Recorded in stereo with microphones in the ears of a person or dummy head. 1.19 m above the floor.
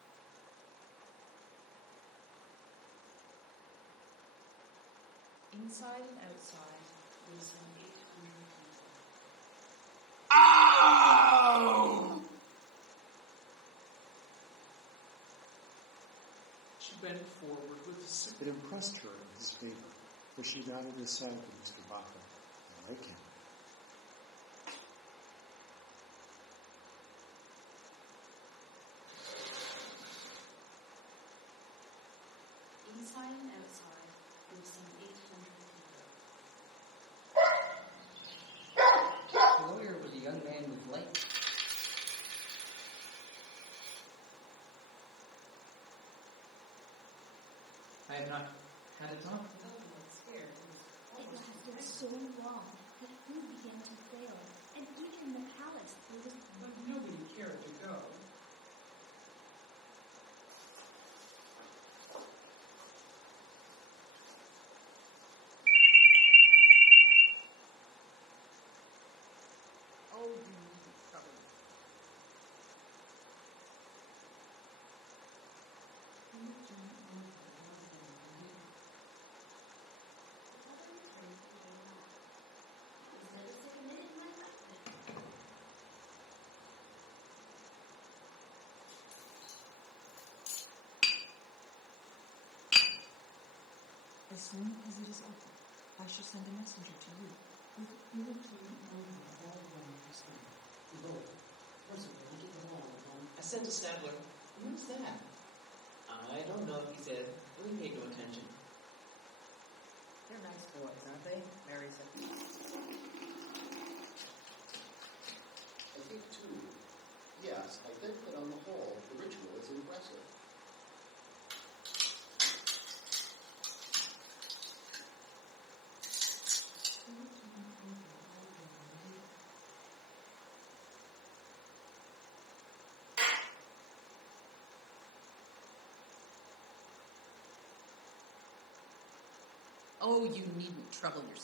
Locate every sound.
5.5 s a woman speaking: 15° right (ahead or behind), 0.7 m; by 9.0 s 60° right (ahead or behind), 3 m
10.3 s a scream: 80° right, 0.7 m
16.8 s a woman speaking: 40° left (ahead or behind), 1.1 m
18.4 s a man speaking: 10° right (ahead or behind), 0.6 m
24.7 s a snare drum: 30° right (ahead or behind), 1.2 m
29.0 s a sliding door: 80° right, 4 m
32.9 s a woman speaking: 80° right, 4 m
37.4 s a dog barking: 40° right (ahead or behind), 2.5 m
39.6 s a man speaking: 40° right (ahead or behind), 1.5 m
41.1 s a dropped coin: 60° right (ahead or behind), 1.0 m
48.1 s a man speaking: 65° right (ahead or behind), 0.9 m
49.5 s a man speaking: 70° right (ahead or behind), 4 m
51.2 s a woman speaking: 60° right (ahead or behind), 0.9 m
56.5 s a woman speaking: 75° right (ahead or behind), 3.5 m
60.5 s footsteps: 70° right (ahead or behind), 3.5 m; by 65.8 s 55° right (ahead or behind), 6 m
65.7 s an alarm: 45° right (ahead or behind), 1.1 m
70.1 s a woman speaking: 5° right (ahead or behind), 0.6 m
76.3 s a woman speaking: 50° right (ahead or behind), 1.5 m
80.5 s a woman speaking: 70° right (ahead or behind), 3 m
84.9 s keys jangling: 40° left (ahead or behind), 0.9 m
91.0 s tapping: 10° left (ahead or behind), 0.7 m
94.3 s a woman speaking: 5° left (ahead or behind), 0.6 m
98.1 s a woman speaking: 55° right (ahead or behind), 3 m
100.0 s a man speaking: 50° right (ahead or behind), 3 m
103.4 s a woman speaking: 80° right, 3.5 m
110.3 s a man speaking: 20° left (ahead or behind), 1.0 m
112.1 s a splash: 30° right (ahead or behind), 0.9 m
114.2 s crumpling: 50° left (ahead or behind), 1.5 m
115.9 s a man speaking: 60° right (ahead or behind), 1.6 m
121.5 s a crack: 80° right, 4 m
127.0 s a woman speaking: 60° right (ahead or behind), 3.5 m
133.2 s a clap: 55° right (ahead or behind), 1.5 m
140.0 s a woman speaking: 75° right (ahead or behind), 0.6 m